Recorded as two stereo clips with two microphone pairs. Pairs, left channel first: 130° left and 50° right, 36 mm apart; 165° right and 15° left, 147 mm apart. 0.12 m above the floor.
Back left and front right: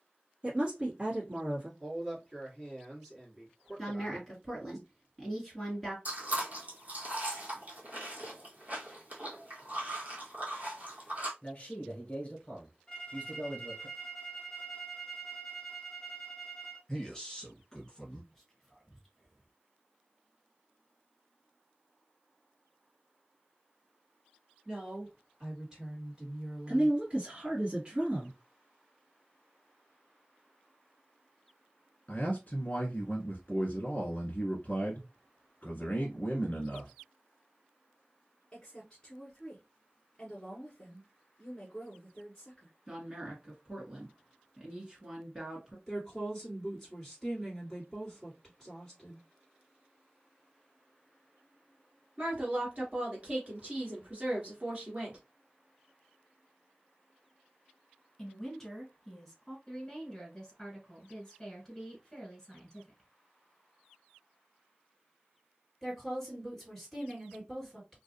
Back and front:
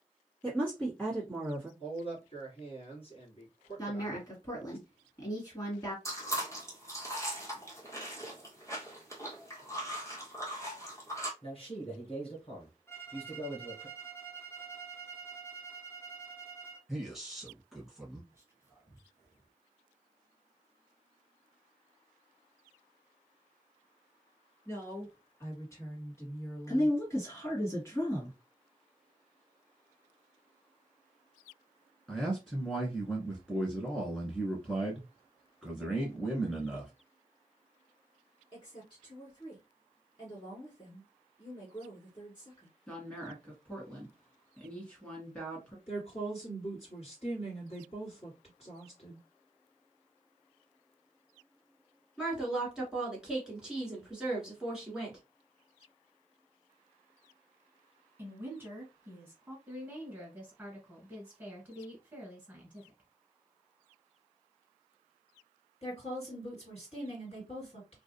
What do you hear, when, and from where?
0.4 s a woman speaking: 85° right, 1.5 m
1.8 s a man speaking: 140° right, 1.6 m
3.8 s a woman speaking: 135° right, 1.6 m
6.0 s chewing: 95° right, 1.2 m
11.4 s a man speaking: 175° left, 1.6 m
12.9 s a violin: 155° left, 0.7 m
16.9 s a man speaking: 105° left, 1.4 m
18.3 s whispering: 65° left, 1.2 m
24.6 s a woman speaking: 105° right, 2.0 m
26.7 s a woman speaking: 100° right, 1.9 m
32.1 s a man speaking: 120° left, 1.3 m
38.5 s a woman speaking: 170° right, 1.5 m
42.9 s a woman speaking: 95° right, 1.4 m
45.9 s a woman speaking: 155° right, 2 m
52.2 s a woman speaking: 65° right, 1.7 m
58.2 s a woman speaking: 60° left, 1.4 m
59.7 s a woman speaking: 80° left, 1.1 m
65.8 s a woman speaking: 145° right, 2 m